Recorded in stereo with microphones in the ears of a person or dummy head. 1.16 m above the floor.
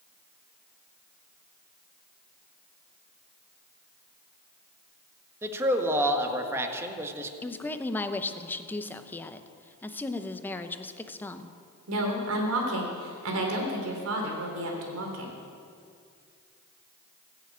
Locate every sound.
5.4 s a man speaking: 15° right (ahead or behind), 1.4 m
7.4 s a woman speaking: 10° left (ahead or behind), 0.8 m
11.9 s a woman speaking: 85° right, 3.5 m